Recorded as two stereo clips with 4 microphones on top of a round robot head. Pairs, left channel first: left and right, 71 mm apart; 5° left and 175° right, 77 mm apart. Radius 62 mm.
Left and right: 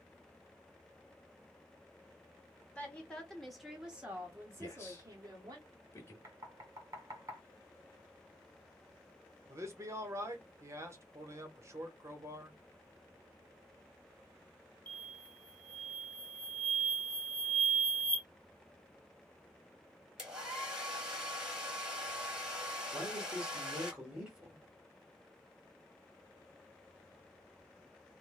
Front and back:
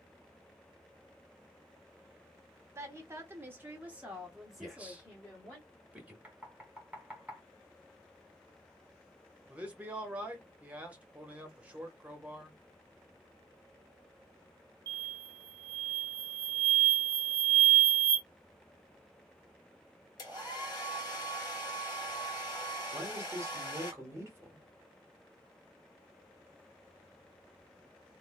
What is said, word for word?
But he thought the mystery was solved when Cicely yes. came to him. What? But you... Will this be all right? He asked, holding up a short crowbar. What is this miracle needful?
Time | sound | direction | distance
2.8 | a woman speaking | 150° left | 1.1 m
4.6 | a man speaking | 120° left | 1.2 m
6.2 | knocking | 105° right | 1.4 m
9.5 | a man speaking | 105° right | 1.1 m
14.9 | an explosion | 155° left | 0.6 m
20.2 | a hair dryer | 15° right | 2.5 m
22.9 | a man speaking | 165° right | 1.6 m